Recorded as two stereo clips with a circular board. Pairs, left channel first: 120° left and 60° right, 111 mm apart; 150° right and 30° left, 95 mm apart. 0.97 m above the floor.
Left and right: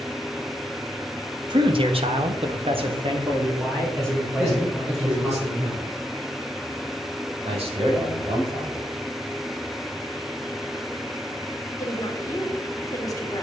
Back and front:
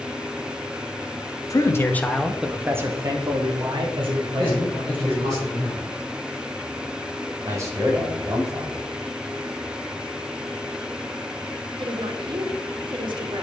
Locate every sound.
1.5 s a man speaking: 100° right, 2 m; by 5.4 s 10° left, 5 m
4.4 s a man speaking: 70° right, 3.5 m
7.4 s a man speaking: 30° right, 5.5 m
11.8 s a woman speaking: 60° left, 2.5 m